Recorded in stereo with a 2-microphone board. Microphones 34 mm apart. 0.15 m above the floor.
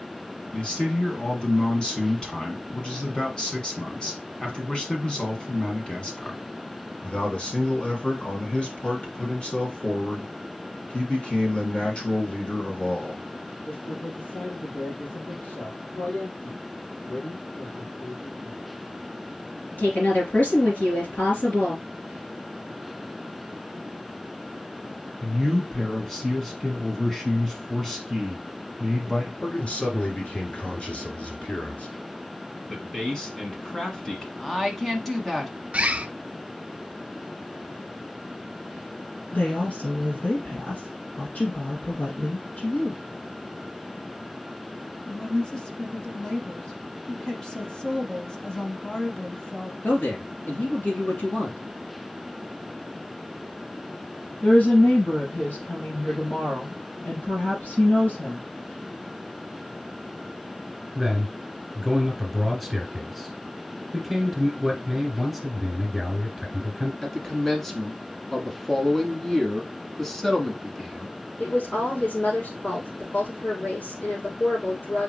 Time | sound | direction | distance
0.5 | a man speaking | 25° left (ahead or behind) | 1.8 m
7.0 | a man speaking | 30° left (ahead or behind) | 1.8 m
13.7 | a man speaking | 65° left (ahead or behind) | 3.5 m
19.8 | a woman speaking | 60° left (ahead or behind) | 3 m
25.2 | a man speaking | 15° left (ahead or behind) | 1.1 m
29.4 | a man speaking | 40° left (ahead or behind) | 1.7 m
32.7 | a man speaking | 20° left (ahead or behind) | 1.3 m
34.4 | a woman speaking | 10° left (ahead or behind) | 1.1 m
35.7 | a bird | 35° right (ahead or behind) | 0.5 m
39.3 | a woman speaking | 50° left (ahead or behind) | 1.7 m
45.1 | a woman speaking | 25° left (ahead or behind) | 1.1 m
49.8 | a man speaking | 60° left (ahead or behind) | 3 m
54.4 | a woman speaking | 50° left (ahead or behind) | 3.5 m
61.0 | a man speaking | centre (ahead or behind) | 1.7 m
67.0 | a man speaking | 10° left (ahead or behind) | 1.2 m
71.4 | a woman speaking | 60° left (ahead or behind) | 3.5 m